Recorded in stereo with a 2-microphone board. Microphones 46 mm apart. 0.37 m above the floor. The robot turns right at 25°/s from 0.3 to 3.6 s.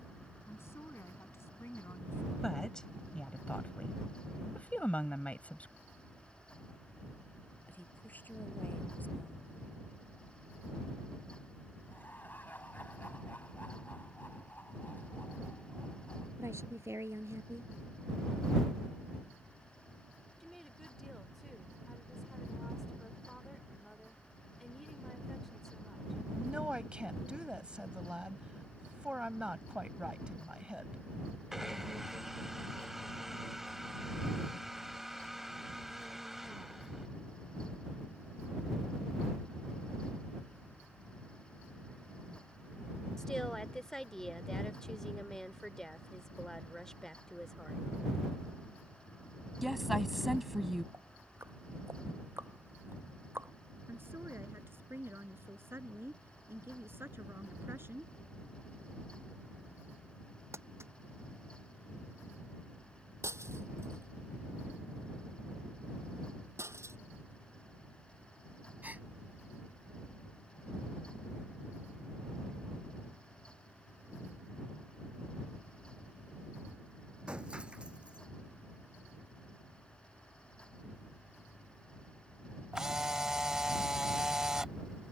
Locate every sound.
0.5 s a woman speaking: 75° left; by 2.3 s 120° left
2.4 s a woman speaking: 10° left (ahead or behind); by 5.7 s 30° left (ahead or behind)
7.7 s a woman speaking: 40° left (ahead or behind)
11.8 s laughter: 45° left (ahead or behind)
16.4 s a woman speaking: 80° right
20.4 s a woman speaking: 5° left (ahead or behind)
26.4 s a woman speaking: 25° right (ahead or behind)
31.5 s a blender: 5° right (ahead or behind)
43.2 s a woman speaking: 10° left (ahead or behind)
49.6 s a woman speaking: 5° right (ahead or behind)
50.9 s ticking: 55° right (ahead or behind)
53.9 s a woman speaking: 55° right (ahead or behind)
60.5 s crumpling: 70° right (ahead or behind)
63.2 s breaking glass: 85° right
68.8 s a gasp: 40° right (ahead or behind)
77.3 s breaking glass: 20° right (ahead or behind)
82.7 s a camera shutter: 15° right (ahead or behind)